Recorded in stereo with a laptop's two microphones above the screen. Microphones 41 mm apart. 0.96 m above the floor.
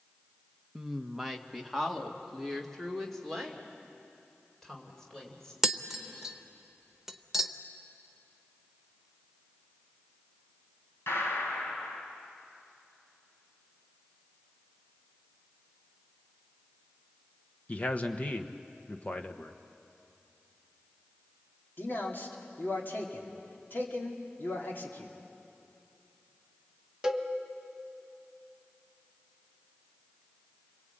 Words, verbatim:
"Mm, Might be hollow clear through its length," Tom explains. He has indeed, replied Edward. Denounced, you are taken. Taken, you are executed.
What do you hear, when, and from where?
0.8 s a woman speaking: 5° right (ahead or behind), 0.8 m; by 5.5 s 10° left (ahead or behind), 4.5 m
5.6 s tapping: 10° right (ahead or behind), 0.8 m
11.1 s a gunshot: 75° left (ahead or behind), 3.5 m
17.7 s a man speaking: 35° left (ahead or behind), 1.1 m
21.8 s a man speaking: 50° left (ahead or behind), 3 m
27.0 s a cowbell: 10° right (ahead or behind), 1.6 m